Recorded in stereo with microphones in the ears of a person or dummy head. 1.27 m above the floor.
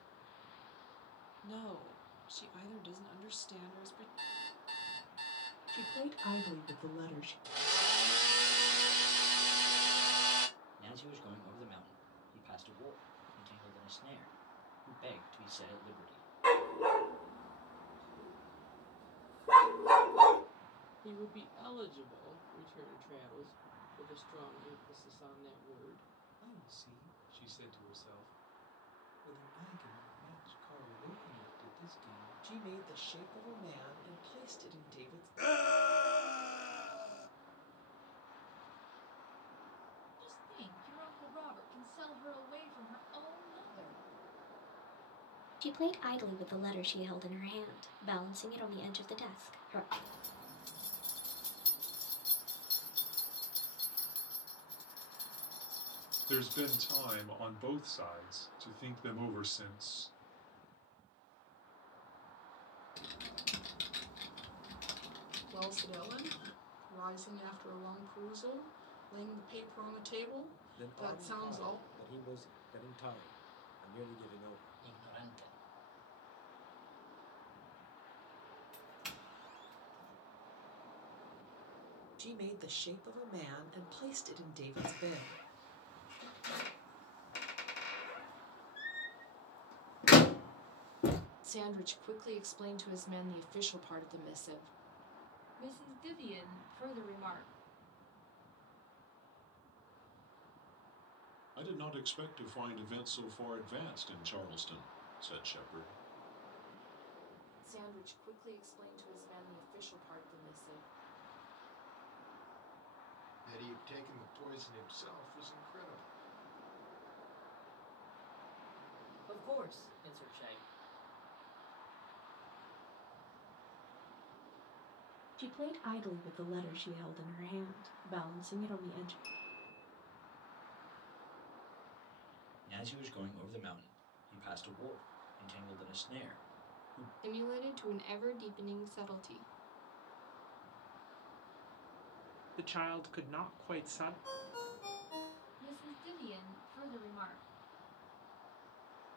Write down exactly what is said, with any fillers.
No, she either doesn't understand or is pre- She played idly with the letter. She As he was going over the mountain, he passed a wolf, entangled in a snare, who begged to be set at liberty. He would be eligible, returned Traddles, with a strong emphasis on that word. I will see, she said to herself, whether I can match Carl Wilkenroot at this game. She made the shape of a man and placed it in David's... Just think, your Uncle Robert can sell her away from her own mother. She played idly with the letter she held in her hand, balancing it on the edge of the desk. Her... There's been time on both sides to think them over since. Well, said Ellen, rising after a long perusal, laying the paper on the table. Then that sounds all. That he was getting tired and nearly giving over. Ignorante. She made the shape of a man and placed it in David's bed. Sandridge quickly explained to his men the official part of the missive. Missus Vivian further remarked, I did not expect to find events so far advanced in Charleston, said Shepard. Sandridge quickly explained to his men the official part of the missive. That he had taken the poison himself was incredible. Of course, answered Shay. She played idly with the letter she held in her hand, balancing it on the edge. As he was going over the mountain, he passed a wolf, entangled in a snare, who stimulated to an ever-deepening subtlety. The child could not quite sub. Missus Vivian further remarked,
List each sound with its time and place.
1.4 s a woman speaking: 30° left (ahead or behind), 0.7 m
4.2 s an alarm clock: 50° right (ahead or behind), 1.4 m
5.7 s a woman speaking: 65° left (ahead or behind), 0.8 m
7.4 s a blender: 20° right (ahead or behind), 1.6 m
10.8 s a man speaking: 40° right (ahead or behind), 1.4 m
16.4 s a dog barking: 10° left (ahead or behind), 1.2 m
21.0 s a woman speaking: 5° right (ahead or behind), 0.8 m
26.4 s a man speaking: 25° right (ahead or behind), 1.3 m
32.4 s a woman speaking: 20° right (ahead or behind), 1.1 m
35.4 s a shout: 40° left (ahead or behind), 0.7 m
40.2 s a woman speaking: 20° left (ahead or behind), 1.5 m
45.6 s a woman speaking: 50° left (ahead or behind), 0.7 m
49.9 s a zipper: 25° left (ahead or behind), 1.5 m
56.3 s a man speaking: 30° right (ahead or behind), 0.9 m
63.0 s typing on a keyboard: 40° left (ahead or behind), 0.6 m
65.5 s a woman speaking: 30° right (ahead or behind), 1.3 m
70.8 s a man speaking: 45° left (ahead or behind), 0.5 m
74.8 s a man speaking: 55° right (ahead or behind), 1.0 m
78.7 s a doorbell: centre (ahead or behind), 0.7 m
82.2 s a woman speaking: 55° right (ahead or behind), 0.6 m
84.8 s a door slam: 55° left (ahead or behind), 0.8 m
91.4 s a woman speaking: 65° right (ahead or behind), 0.8 m
95.6 s a woman speaking: 50° right (ahead or behind), 1.3 m
101.6 s a man speaking: 30° right (ahead or behind), 0.9 m
107.6 s a woman speaking: 15° right (ahead or behind), 0.8 m
113.5 s a man speaking: 10° left (ahead or behind), 1.5 m
119.3 s a man speaking: 15° right (ahead or behind), 1.1 m
125.4 s a woman speaking: 15° right (ahead or behind), 0.6 m
129.2 s a clink: 55° left (ahead or behind), 1.3 m
132.7 s a man speaking: 45° right (ahead or behind), 1.3 m
137.2 s a woman speaking: 75° right (ahead or behind), 0.7 m
142.6 s a woman speaking: 55° right (ahead or behind), 0.5 m
144.2 s a ringtone: 20° left (ahead or behind), 0.7 m
145.6 s a woman speaking: 20° left (ahead or behind), 1.6 m